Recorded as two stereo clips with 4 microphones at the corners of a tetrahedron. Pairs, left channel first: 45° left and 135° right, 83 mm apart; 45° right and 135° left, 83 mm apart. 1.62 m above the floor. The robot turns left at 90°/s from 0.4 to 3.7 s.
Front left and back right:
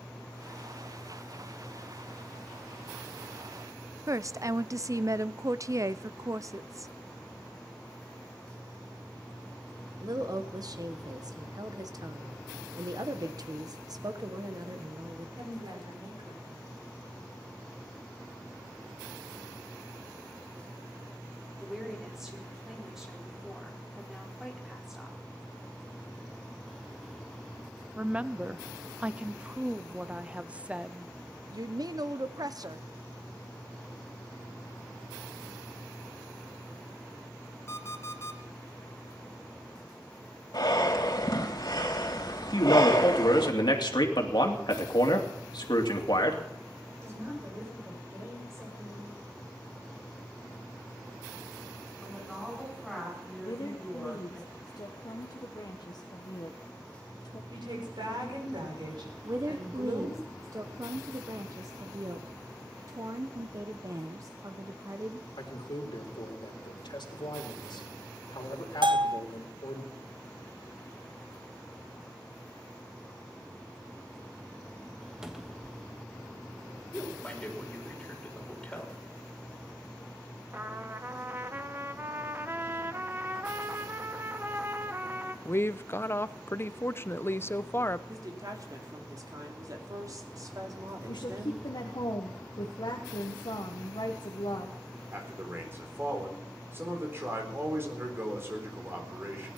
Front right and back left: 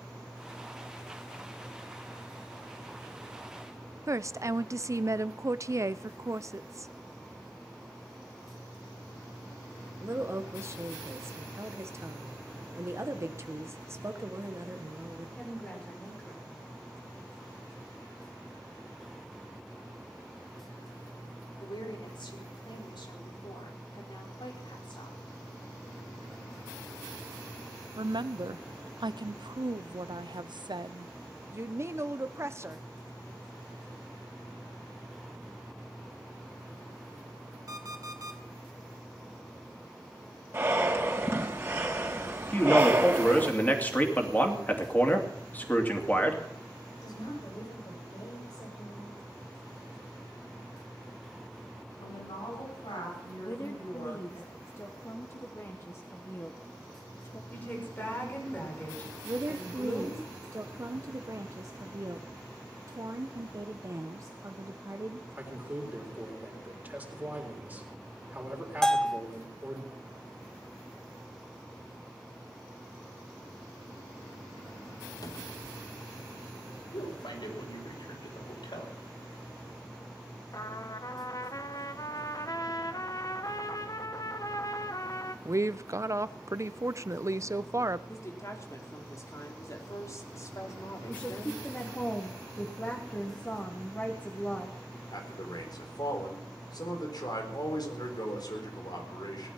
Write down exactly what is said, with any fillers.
First, I went to see Madame Courtier for corsets. Little Oak was shamefaced and held his tongue, and the other big trees spoke to one another in low with heaven grant our maker. The weariness she had plainly shown before had now quite passed off. Remember, I can prove what I have said. You mean old oppressor. Do you know the poulterers in the next street but one, at the corner? Scrooge inquired. On the gall of craft near the door, still clung to the branches of wood. He takes bag and baggage. Withered leaves still clung to the branches of the oak. Torn and faded banners of the departed. I conclude, therefore, that the test of liveliness, however applicable in ordinary. You'll find it when you return to the hotel. We've got off pretty fortunately so far. His detachment from his kind was at first spasmodic. We shall keep them at home with laughter and song and rites of love. After the rains have fallen, some of the tribe always undergo a surgical operation.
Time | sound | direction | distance
4.1 | a woman speaking | 175° right | 0.5 m
10.0 | a woman speaking | 170° right | 1.3 m
15.4 | a woman speaking | 120° right | 5.5 m
21.6 | a woman speaking | 50° right | 4.5 m
27.9 | a woman speaking | 150° left | 0.7 m
31.5 | a woman speaking | 170° right | 0.9 m
37.7 | an alarm clock | 95° left | 2.5 m
40.5 | breathing | 75° left | 3.5 m
42.5 | a man speaking | 20° left | 2.5 m
47.0 | a woman speaking | 80° right | 8 m
52.0 | a woman speaking | 45° right | 9.5 m
53.4 | a woman speaking | 10° left | 1.2 m
57.5 | a woman speaking | 115° right | 6 m
59.2 | a woman speaking | straight behind | 1.0 m
65.4 | a man speaking | 65° left | 3.5 m
68.8 | a bell | 130° right | 0.8 m
75.2 | a cupboard door | 55° right | 1.1 m
76.9 | a man speaking | 35° right | 5 m
80.5 | a trumpet | 75° right | 0.8 m
85.5 | a woman speaking | 95° left | 0.6 m
88.1 | a woman speaking | 95° right | 3 m
91.1 | a woman speaking | 25° left | 1.5 m
95.1 | a man speaking | 75° right | 4 m